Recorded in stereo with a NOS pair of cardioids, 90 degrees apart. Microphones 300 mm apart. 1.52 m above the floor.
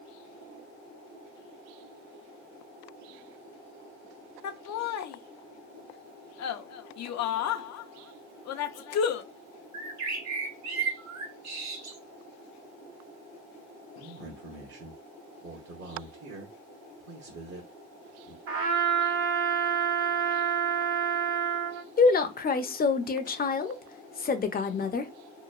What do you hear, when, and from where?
4.4 s laughter: 65° left, 0.6 m
9.7 s a bird: 60° right, 1.1 m
13.9 s a man speaking: 50° right, 1.1 m
18.5 s a trumpet: 45° right, 1.1 m
22.0 s a woman speaking: 30° left, 0.6 m